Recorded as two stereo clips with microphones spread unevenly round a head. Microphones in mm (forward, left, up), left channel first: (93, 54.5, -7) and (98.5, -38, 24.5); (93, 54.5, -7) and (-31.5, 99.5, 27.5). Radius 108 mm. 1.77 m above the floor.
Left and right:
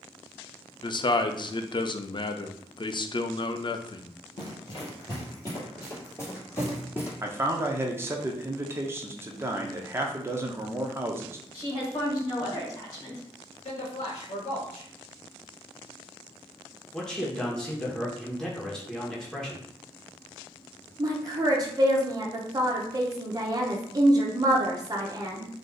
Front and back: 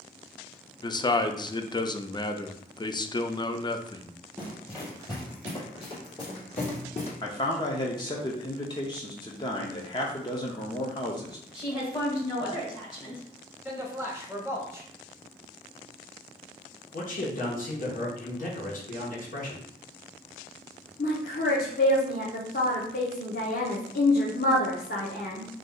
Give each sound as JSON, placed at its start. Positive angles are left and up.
{"t": 0.8, "sound": "a man speaking", "azimuth_deg": 45, "distance_m": 0.6}
{"t": 4.4, "sound": "running footsteps", "azimuth_deg": 75, "distance_m": 1.9}
{"t": 7.2, "sound": "a man speaking", "azimuth_deg": -95, "distance_m": 0.5}
{"t": 11.5, "sound": "a woman speaking", "azimuth_deg": 40, "distance_m": 1.8}
{"t": 13.7, "sound": "a man speaking", "azimuth_deg": 70, "distance_m": 1.1}
{"t": 16.9, "sound": "a man speaking", "azimuth_deg": 0, "distance_m": 1.3}
{"t": 21.0, "sound": "a woman speaking", "azimuth_deg": -65, "distance_m": 0.7}